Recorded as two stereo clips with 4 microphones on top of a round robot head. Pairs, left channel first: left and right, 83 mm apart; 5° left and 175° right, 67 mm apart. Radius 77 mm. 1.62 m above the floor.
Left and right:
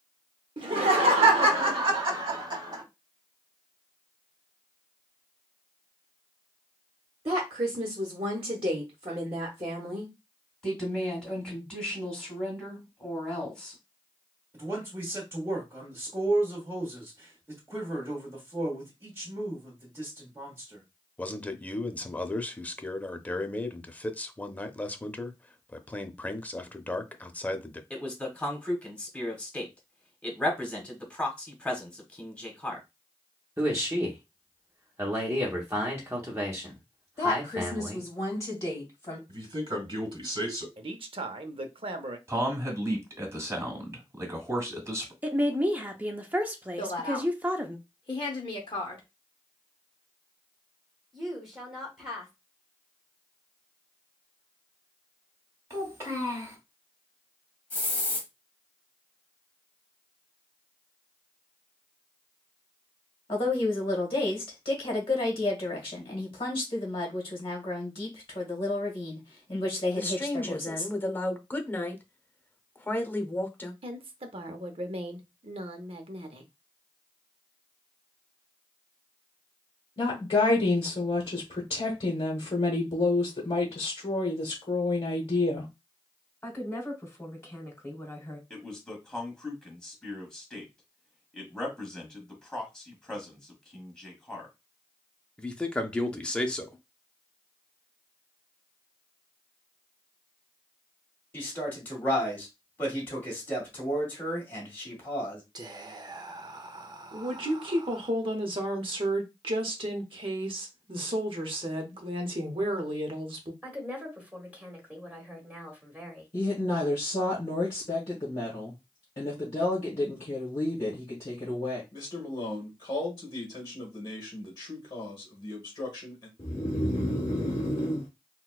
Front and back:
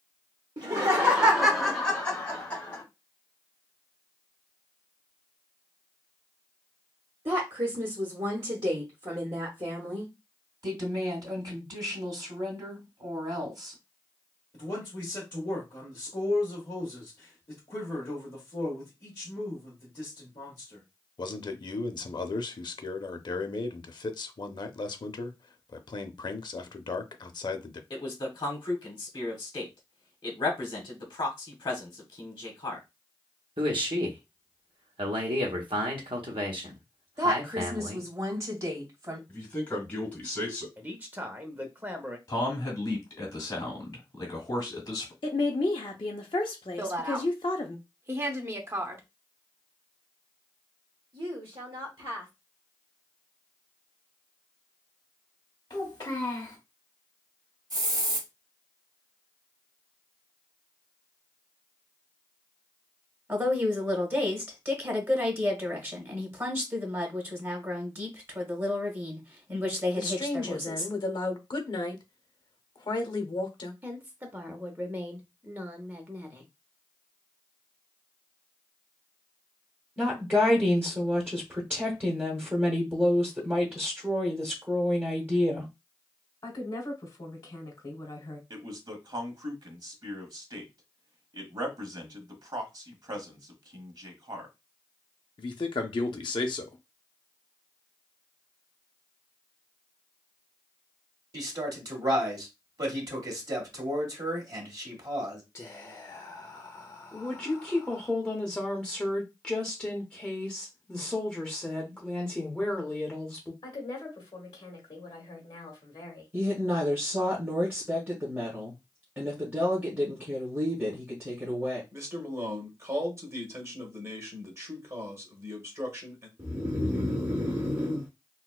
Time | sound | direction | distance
0.6 | laughter | 130° right | 0.7 m
7.2 | a woman speaking | 125° right | 0.8 m
10.6 | a woman speaking | 170° left | 1.9 m
14.5 | a man speaking | 35° right | 1.3 m
21.2 | a man speaking | 15° left | 0.6 m
27.9 | a man speaking | 15° left | 1.1 m
33.6 | a man speaking | 160° right | 0.8 m
37.2 | a woman speaking | 140° left | 1.9 m
39.3 | a man speaking | 60° right | 1.7 m
40.8 | a man speaking | 105° right | 0.6 m
42.3 | a man speaking | 35° right | 1.7 m
45.2 | a woman speaking | 20° right | 0.6 m
46.8 | a woman speaking | 130° left | 0.8 m
51.1 | a woman speaking | straight behind | 1.2 m
55.7 | a child speaking | 40° right | 1.8 m
57.7 | a hiss | 160° left | 1.3 m
63.3 | a woman speaking | 130° left | 1.4 m
70.0 | a woman speaking | 20° left | 0.8 m
73.8 | a woman speaking | 105° right | 0.6 m
80.0 | a woman speaking | 120° left | 0.9 m
86.4 | a woman speaking | 25° left | 1.0 m
88.5 | a man speaking | 170° left | 1.3 m
95.4 | a man speaking | 10° left | 0.5 m
101.3 | a man speaking | 155° left | 1.6 m
105.5 | whispering | 50° right | 0.5 m
107.1 | a woman speaking | 70° right | 0.9 m
113.6 | a woman speaking | 20° right | 1.5 m
116.3 | a woman speaking | 125° left | 1.2 m
121.9 | a man speaking | 135° left | 1.4 m
126.4 | snoring | 130° left | 2 m